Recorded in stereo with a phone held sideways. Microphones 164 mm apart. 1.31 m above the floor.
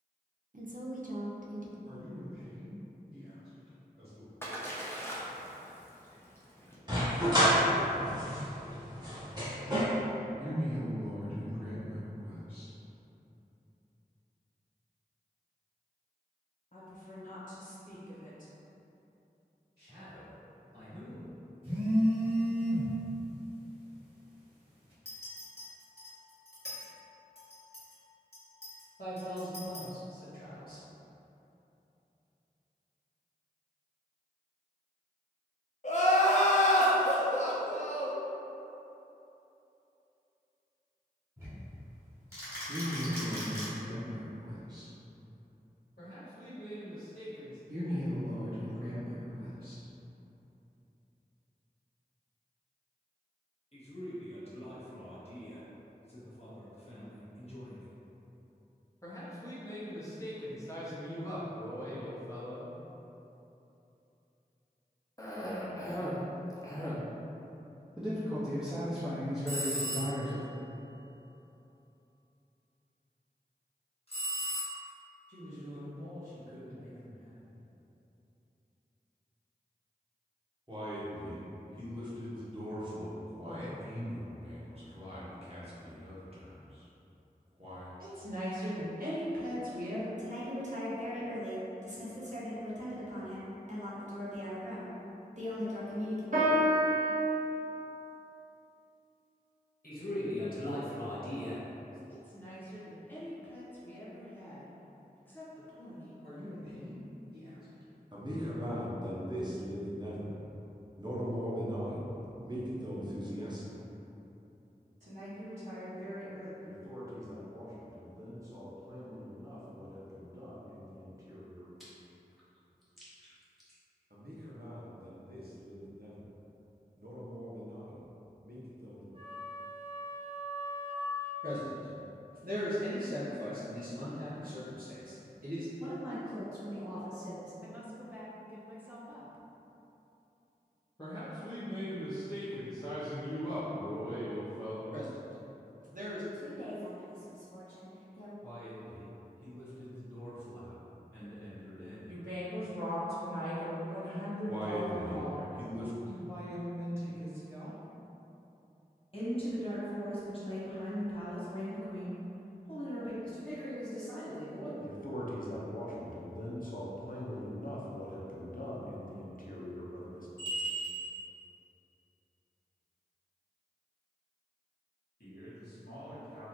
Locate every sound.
0.5 s a woman speaking: 55° right (ahead or behind), 0.5 m
1.9 s a man speaking: 80° right, 2.0 m
4.4 s a splash: 15° left (ahead or behind), 0.5 m
6.9 s a dog barking: 25° right (ahead or behind), 1.0 m
10.4 s a man speaking: 10° right (ahead or behind), 0.8 m
16.7 s a woman speaking: 55° left (ahead or behind), 1.0 m
19.8 s a man speaking: 75° right (ahead or behind), 2.0 m
21.6 s a phone buzzing: 35° right (ahead or behind), 1.6 m
25.1 s a clink: 80° left, 1.3 m
29.0 s a man speaking: 75° left (ahead or behind), 1.2 m
35.8 s crying: 45° left (ahead or behind), 0.5 m
41.4 s ticking: 15° right (ahead or behind), 1.2 m
42.7 s a man speaking: 25° right (ahead or behind), 1.3 m
46.0 s a man speaking: 60° left (ahead or behind), 1.4 m
47.7 s a man speaking: 80° right, 1.5 m
53.7 s a man speaking: 40° left (ahead or behind), 1.0 m
59.0 s a man speaking: 20° left (ahead or behind), 0.8 m
65.2 s a cough: 20° left (ahead or behind), 0.7 m
68.0 s a man speaking: 5° right (ahead or behind), 0.6 m
69.5 s a bell: 35° left (ahead or behind), 1.0 m
75.3 s a man speaking: 80° right, 1.0 m
80.7 s a man speaking: 30° right (ahead or behind), 1.1 m
83.2 s a man speaking: 40° right (ahead or behind), 1.2 m
88.0 s a woman speaking: 60° right (ahead or behind), 1.1 m
90.2 s a woman speaking: 45° right (ahead or behind), 1.0 m
96.3 s a piano: 50° right (ahead or behind), 1.0 m
99.8 s a man speaking: 65° left (ahead or behind), 1.1 m
102.1 s a woman speaking: 10° left (ahead or behind), 1.0 m
106.2 s a man speaking: 75° right (ahead or behind), 1.8 m
108.1 s a man speaking: 25° right (ahead or behind), 0.7 m
115.0 s a woman speaking: 50° right (ahead or behind), 0.9 m
116.6 s a man speaking: 20° right (ahead or behind), 1.0 m
121.8 s chewing: centre (ahead or behind), 0.9 m
124.1 s a man speaking: 70° right (ahead or behind), 0.8 m
129.1 s a flute: 30° right (ahead or behind), 1.0 m
131.4 s a man speaking: 60° right (ahead or behind), 0.8 m
135.8 s a woman speaking: 20° right (ahead or behind), 1.5 m
137.6 s a woman speaking: 10° right (ahead or behind), 0.6 m
141.0 s a man speaking: 25° left (ahead or behind), 0.6 m
144.9 s a man speaking: 55° right (ahead or behind), 0.7 m
146.3 s a woman speaking: 50° left (ahead or behind), 0.6 m
148.4 s a man speaking: 15° left (ahead or behind), 1.0 m
152.1 s a woman speaking: 75° right (ahead or behind), 1.9 m
154.5 s a man speaking: 10° right (ahead or behind), 0.7 m
156.1 s a woman speaking: 15° right (ahead or behind), 1.1 m
159.1 s a woman speaking: 35° left (ahead or behind), 1.0 m
163.2 s a man speaking: 5° left (ahead or behind), 0.8 m
164.8 s a man speaking: 60° left (ahead or behind), 0.6 m
170.4 s a bell: 25° right (ahead or behind), 1.3 m
175.2 s a man speaking: 75° left (ahead or behind), 1.4 m